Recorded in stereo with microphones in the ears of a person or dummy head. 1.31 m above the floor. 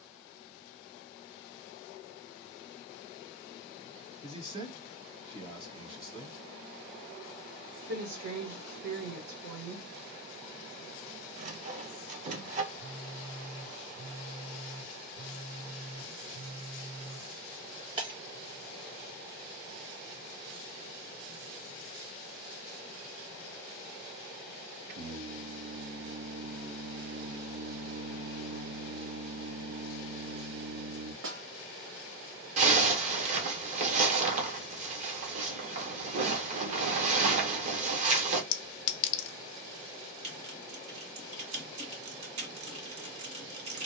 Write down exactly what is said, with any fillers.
Is he sick? She asked anxiously. It's been a strange experience for you.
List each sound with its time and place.
4.2 s a man speaking: 30° right (ahead or behind), 1.2 m
7.9 s a woman speaking: 70° right (ahead or behind), 1.3 m
11.4 s sawing: 45° right (ahead or behind), 1.1 m
12.7 s a phone buzzing: 65° right (ahead or behind), 1.6 m
18.0 s breaking glass: 25° right (ahead or behind), 1.2 m
24.9 s singing: 50° right (ahead or behind), 0.5 m
31.2 s a snare drum: 75° right (ahead or behind), 0.9 m
32.6 s a zipper: 40° right (ahead or behind), 1.1 m
38.5 s a clink: 45° left (ahead or behind), 0.7 m
40.2 s typing on a keyboard: 35° right (ahead or behind), 1.8 m